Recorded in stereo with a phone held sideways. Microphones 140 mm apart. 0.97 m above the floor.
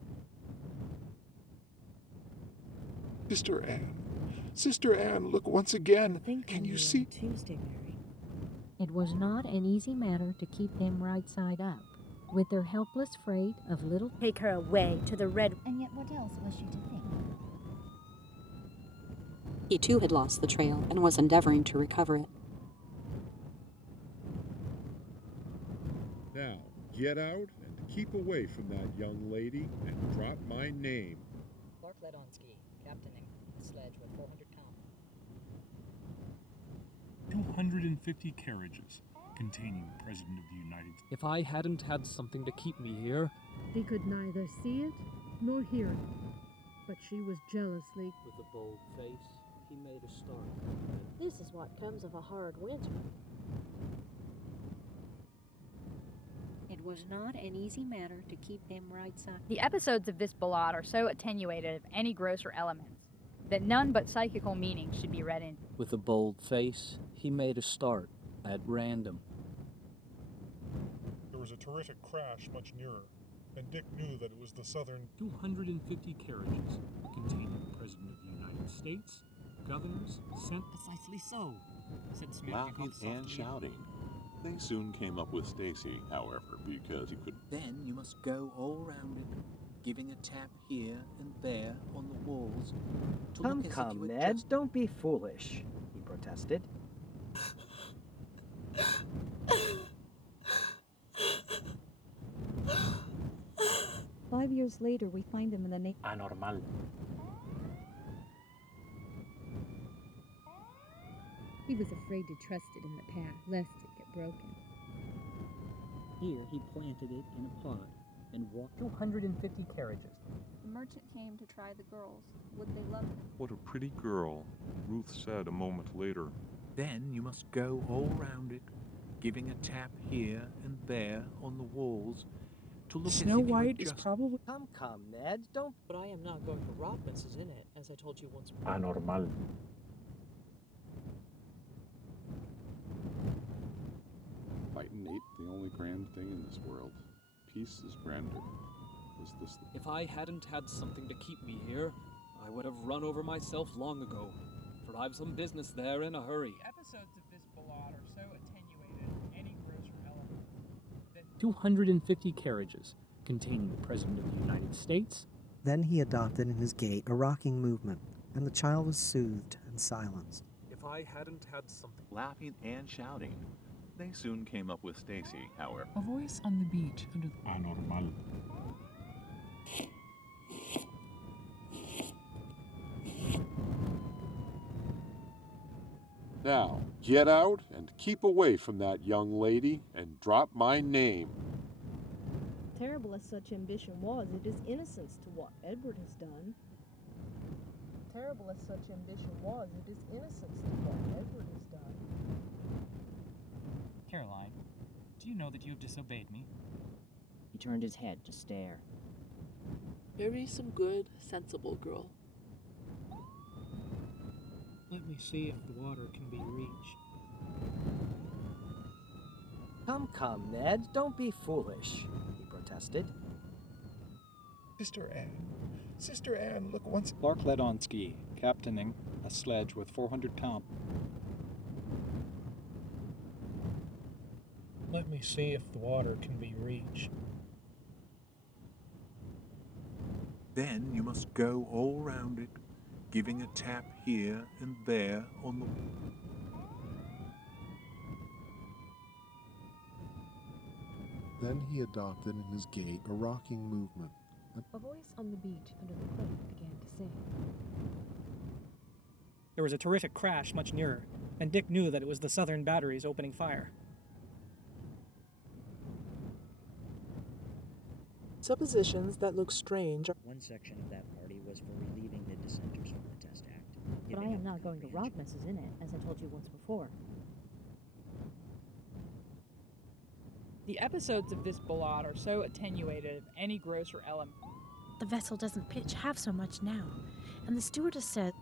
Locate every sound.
3.3 s a man speaking: 60° left (ahead or behind)
6.0 s a woman speaking: 55° right (ahead or behind)
8.8 s a woman speaking: 35° left (ahead or behind)
14.2 s a woman speaking: 15° left (ahead or behind)
15.7 s a woman speaking: 80° right
19.7 s a woman speaking: 45° right (ahead or behind)
26.3 s a man speaking: 85° left
31.8 s a man speaking: 80° right
37.3 s a man speaking: 80° left
41.1 s a man speaking: 35° left (ahead or behind)
43.7 s a woman speaking: 85° right
48.2 s a man speaking: 45° left (ahead or behind)
51.2 s a woman speaking: 40° right (ahead or behind)
56.7 s a woman speaking: 70° right (ahead or behind)
59.5 s a woman speaking: 10° left (ahead or behind)
65.8 s a man speaking: 35° right (ahead or behind)
71.3 s a man speaking: 65° right (ahead or behind)
75.2 s a man speaking: 40° right (ahead or behind)
80.7 s a man speaking: 60° right (ahead or behind)
82.5 s a man speaking: 45° left (ahead or behind)
87.5 s a man speaking: 35° right (ahead or behind)
93.4 s a man speaking: 5° left (ahead or behind)
97.3 s crying: 50° left (ahead or behind)
104.3 s a woman speaking: 55° left (ahead or behind)
106.0 s a man speaking: 15° right (ahead or behind)
111.7 s a woman speaking: 90° right
116.2 s a man speaking: 45° left (ahead or behind)
118.8 s a man speaking: 25° left (ahead or behind)
120.6 s a woman speaking: 30° right (ahead or behind)
123.4 s a man speaking: 5° left (ahead or behind)
126.8 s a man speaking: 10° right (ahead or behind)
133.1 s a woman speaking: 60° right (ahead or behind)
134.5 s a man speaking: 35° left (ahead or behind)
135.9 s a woman speaking: 50° right (ahead or behind)
138.7 s a man speaking: 15° right (ahead or behind)
144.8 s a man speaking: 45° right (ahead or behind)
149.7 s a man speaking: 45° left (ahead or behind)
156.5 s a woman speaking: 80° left
161.4 s a man speaking: 35° right (ahead or behind)
165.6 s a man speaking: 20° left (ahead or behind)
170.7 s a man speaking: 20° left (ahead or behind)
172.1 s a man speaking: 10° left (ahead or behind)
175.9 s a woman speaking: centre (ahead or behind)
177.4 s a man speaking: 70° left (ahead or behind)
179.7 s chopping: 70° left (ahead or behind)
186.4 s a man speaking: 40° right (ahead or behind)
192.8 s a woman speaking: 55° left (ahead or behind)
198.1 s a woman speaking: 25° right (ahead or behind)
204.1 s a man speaking: 55° left (ahead or behind)
207.5 s a man speaking: 55° left (ahead or behind)
210.2 s a woman speaking: 70° left (ahead or behind)
214.9 s a man speaking: 65° left (ahead or behind)
219.9 s a man speaking: 35° right (ahead or behind)
224.8 s a man speaking: 70° left (ahead or behind)
227.2 s a man speaking: 60° left (ahead or behind)
234.9 s a man speaking: 75° right (ahead or behind)
240.6 s a man speaking: 15° right (ahead or behind)
251.4 s a man speaking: 35° left (ahead or behind)
254.7 s a woman speaking: 5° left (ahead or behind)
259.6 s a man speaking: 65° right (ahead or behind)
268.4 s a woman speaking: 40° right (ahead or behind)
270.2 s a man speaking: 70° left (ahead or behind)
274.1 s a woman speaking: 55° right (ahead or behind)
280.7 s a woman speaking: 55° right (ahead or behind)
285.0 s a woman speaking: centre (ahead or behind)